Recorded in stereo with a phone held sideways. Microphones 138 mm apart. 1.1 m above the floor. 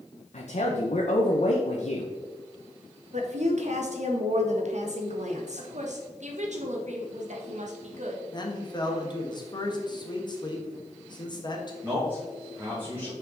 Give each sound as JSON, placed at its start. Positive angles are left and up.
{"t": 0.3, "sound": "a man speaking", "side_deg": 60, "distance_m": 0.8}
{"t": 3.1, "sound": "a woman speaking", "side_deg": -60, "distance_m": 1.2}
{"t": 5.6, "sound": "a woman speaking", "side_deg": -65, "distance_m": 1.2}
{"t": 8.3, "sound": "a man speaking", "side_deg": 35, "distance_m": 1.2}
{"t": 11.8, "sound": "a man speaking", "side_deg": -20, "distance_m": 1.7}